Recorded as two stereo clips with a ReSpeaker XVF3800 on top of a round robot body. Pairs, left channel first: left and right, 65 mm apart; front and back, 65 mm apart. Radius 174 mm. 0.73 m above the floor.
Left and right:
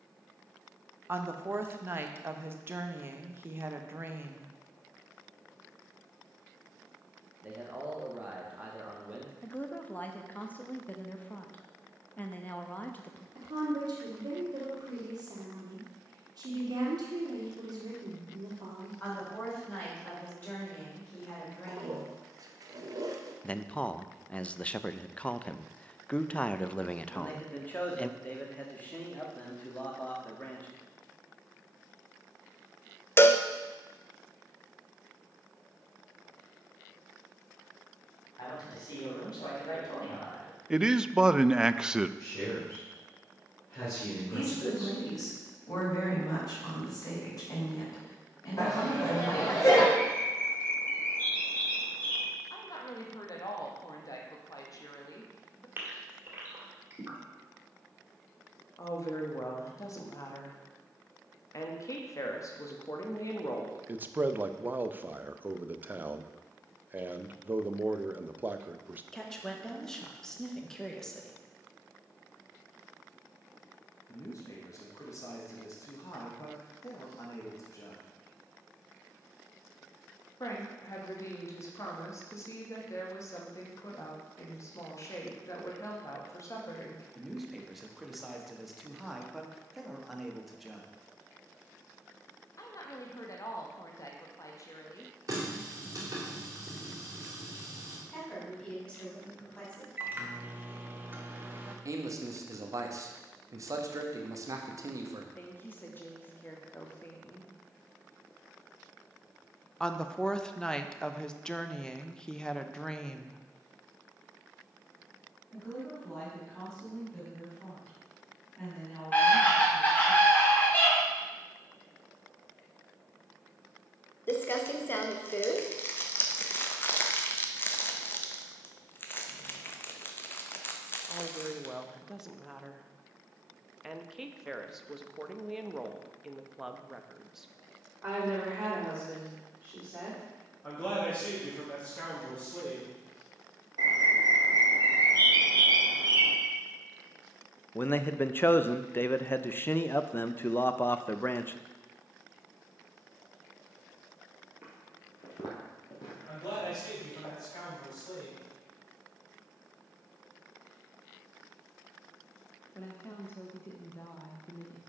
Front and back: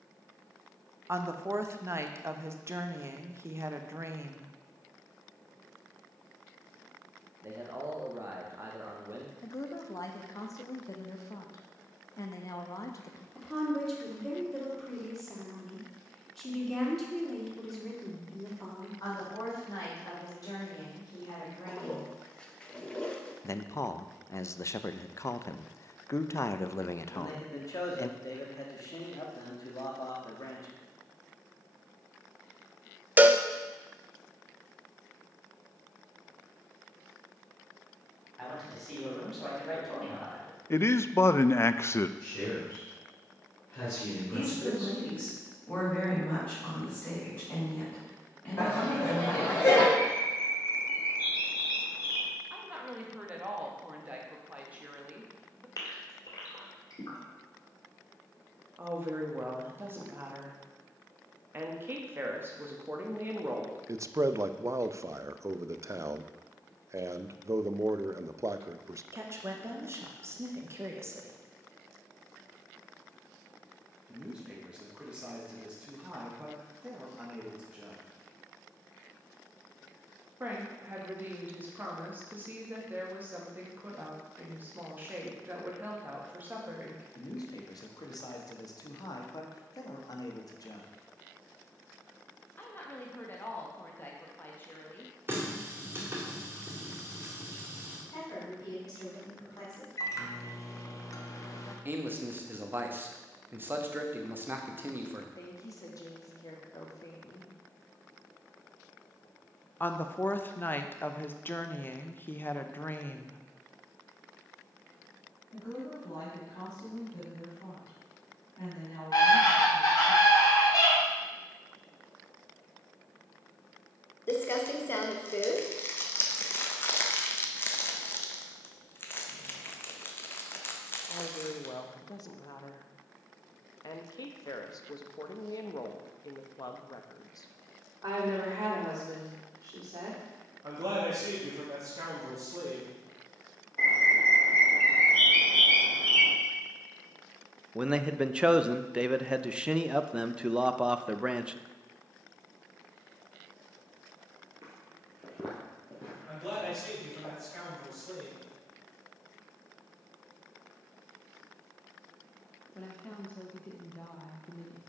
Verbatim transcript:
On the fourth night of his journeying, he had a dream. They had all arrived either on whim. The Glitter of Light had constantly been in their front, and they now arrived at the point upon which, with very little previous ceremony, she began to relate what is written in the following. On the fourth night of his journeying, he had a dream. Then Paul, as the shepherd had called him, grew tired of living at home. When they had been chosen, and David had to shinny up them to lop off their branches. I wanted to see your room so I could write Tony about it. It is but an accident. Shares. Has he any principles? These good ladies were very much on the stage, and yet, and yet none of them had principles. I'm not really hurt at all, Thorndyke replied cheerily. Oh, very well. It doesn't matter. And Kate Ferris was accordingly enrolled. It spread like wildfire over the town, and though the mortar and the placard were... Ketch went down the shop, sniffing curiously. The newspapers have criticized it as too high, but they are unable to judge. Frank had redeemed his promise to see that there was something put out in small shape that would help out for suffering. The newspapers have criticized it as too high, but they are unable to judge. I'm not really hurt at all, Thorndyke replied cheerily. Pepper, repeated Mister Whitman, perplexed. Aimlessness is a vice, and such drifting must not continue for... Thank you, said James O'Fane. On the fourth night of his journeying, he had a dream. The Glitter of Light had constantly been in their front, and they now disgusting sound of food. Oh, very well. It doesn't matter. And Kate Ferris was accordingly enrolled in the club records. I've never had a husband, she said. I'm glad I saved you from that scoundrel Slade. When they had been chosen, David had to shinny up them to lop off their branches. I'm glad I saved you from that scoundrel Slade. But I found Toby didn't die beneath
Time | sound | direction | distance
1.1 | a woman speaking | 140° right | 0.9 m
7.4 | a man speaking | 145° right | 1.1 m
9.4 | a woman speaking | 25° left | 1.0 m
13.3 | a woman speaking | 90° right | 2.5 m
19.0 | a woman speaking | 30° left | 3.5 m
21.7 | a toilet flushing | 75° right | 1.1 m
23.4 | a man speaking | 20° left | 0.5 m
27.1 | a man speaking | 25° left | 1.7 m
33.2 | a cowbell | 125° left | 0.7 m
38.4 | a man speaking | 90° left | 3.5 m
40.7 | a man speaking | 15° right | 0.5 m
42.2 | a man speaking | 50° left | 3 m
44.3 | a woman speaking | 65° left | 4.5 m
48.6 | laughter | 55° left | 3.5 m
49.9 | a bird | 30° left | 3 m
52.5 | a woman speaking | 110° left | 1.4 m
55.8 | a gasp | 30° right | 1.9 m
58.8 | a woman speaking | 125° left | 1.3 m
63.9 | a man speaking | 145° right | 0.6 m
69.1 | a woman speaking | 170° left | 1.3 m
74.1 | a man speaking | 105° left | 1.7 m
80.4 | a woman speaking | 120° left | 1.9 m
87.2 | a man speaking | straight ahead | 1.5 m
92.6 | a woman speaking | 55° left | 1.1 m
95.3 | a running tap | 125° right | 2 m
98.1 | a woman speaking | 20° left | 4 m
100.0 | a microwave | 30° right | 1.3 m
101.8 | a man speaking | 125° right | 1.2 m
105.3 | a woman speaking | 30° left | 1.5 m
109.8 | a woman speaking | 20° left | 0.8 m
115.5 | a woman speaking | 10° left | 3 m
119.1 | a scream | 25° left | 2 m
124.3 | crumpling | 40° left | 1.0 m
131.1 | a woman speaking | 5° right | 0.9 m
138.0 | a woman speaking | 155° right | 2.5 m
140.6 | a man speaking | 160° left | 1.7 m
143.8 | a bird | 70° right | 2 m
147.8 | a man speaking | 115° left | 0.5 m
154.6 | footsteps | 160° right | 0.7 m
156.3 | a man speaking | 80° left | 4 m
162.8 | a woman speaking | 55° left | 1.2 m